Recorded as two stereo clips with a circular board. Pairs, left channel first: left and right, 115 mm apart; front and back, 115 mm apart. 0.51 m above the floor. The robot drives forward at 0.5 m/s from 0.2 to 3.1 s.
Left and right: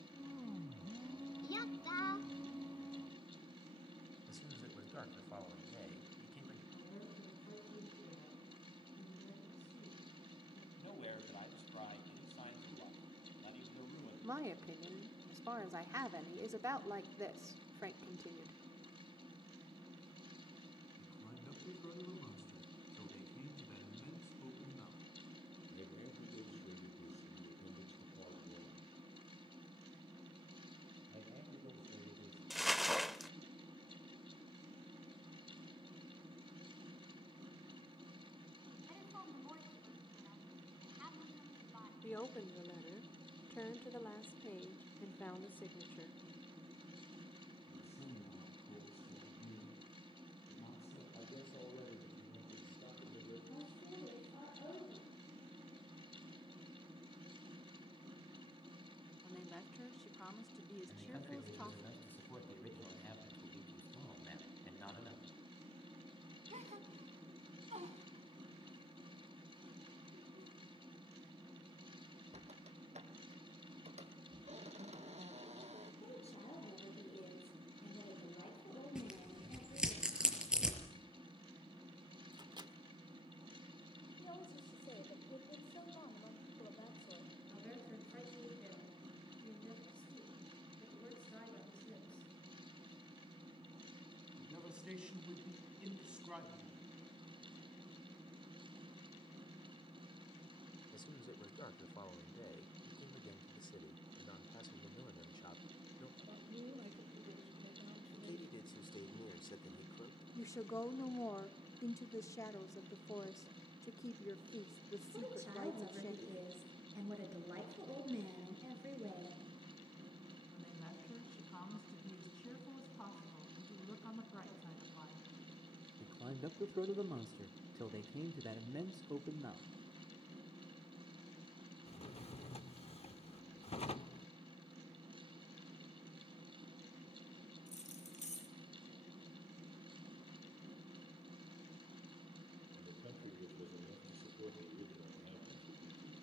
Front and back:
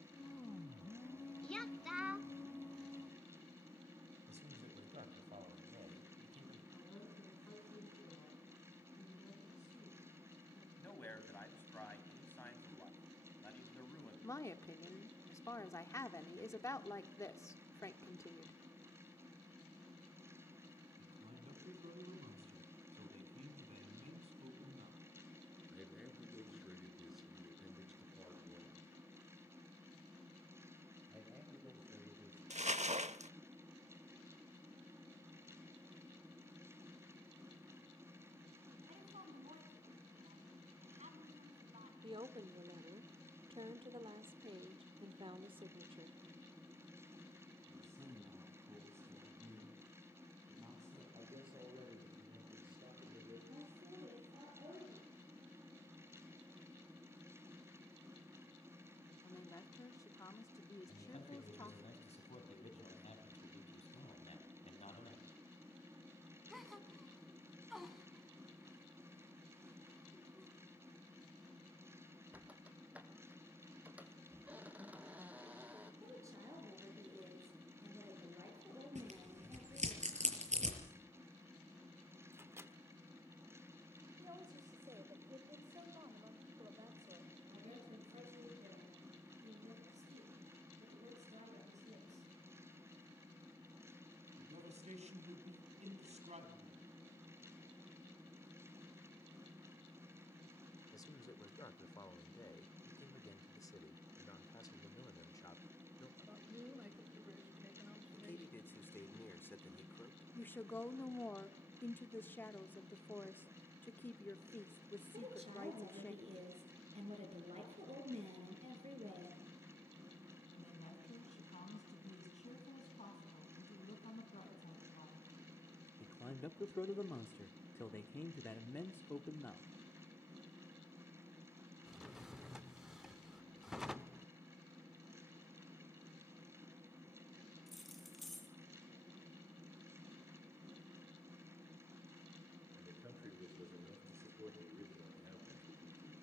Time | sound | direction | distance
1.4 | a woman speaking | 75° left | 0.9 m
4.3 | a man speaking | straight behind | 3 m
6.7 | a woman speaking | 70° left | 6 m
10.8 | a man speaking | 75° left | 3 m
14.2 | a woman speaking | 45° right | 1.2 m
21.0 | a man speaking | 160° left | 5 m
25.7 | a man speaking | 95° left | 5.5 m
31.1 | a man speaking | 100° right | 3.5 m
32.5 | crumpling | 175° right | 0.7 m
38.9 | a woman speaking | 170° right | 5 m
42.0 | a woman speaking | 160° left | 1.2 m
47.7 | a man speaking | 115° left | 4.5 m
51.1 | a man speaking | 135° left | 8.5 m
53.5 | a woman speaking | 145° left | 8 m
59.2 | a woman speaking | 5° left | 0.8 m
60.9 | a man speaking | 20° left | 4 m
66.5 | a gasp | 90° right | 1.8 m
72.3 | a squeak | 100° right | 2.5 m
76.0 | a woman speaking | 115° left | 9 m
79.0 | tearing paper | 170° right | 6 m
82.3 | a microwave | 120° right | 1.5 m
84.2 | a woman speaking | 135° left | 1.9 m
87.5 | a woman speaking | 170° left | 8 m
94.4 | a man speaking | 170° right | 5 m
100.9 | a man speaking | 50° left | 1.3 m
106.2 | a man speaking | 100° right | 3 m
108.1 | a man speaking | 65° left | 1.7 m
110.3 | a woman speaking | 60° left | 0.9 m
115.1 | a woman speaking | 155° right | 7 m
120.5 | a woman speaking | 20° left | 5 m
126.0 | a man speaking | 55° right | 0.8 m
131.8 | a drawer | 95° left | 0.6 m
137.7 | keys jangling | 90° left | 3 m
142.7 | a man speaking | 115° right | 5.5 m